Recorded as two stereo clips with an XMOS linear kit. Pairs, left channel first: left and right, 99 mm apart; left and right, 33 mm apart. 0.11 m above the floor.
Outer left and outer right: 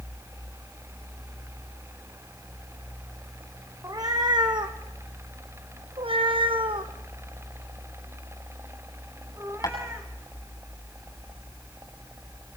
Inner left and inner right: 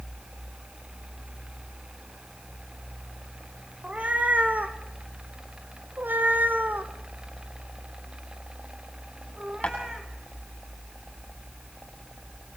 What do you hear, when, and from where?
3.8 s a cat meowing: 40° right (ahead or behind), 3 m; by 10.1 s 25° right (ahead or behind), 4.5 m
9.6 s tapping: 40° left (ahead or behind), 8.5 m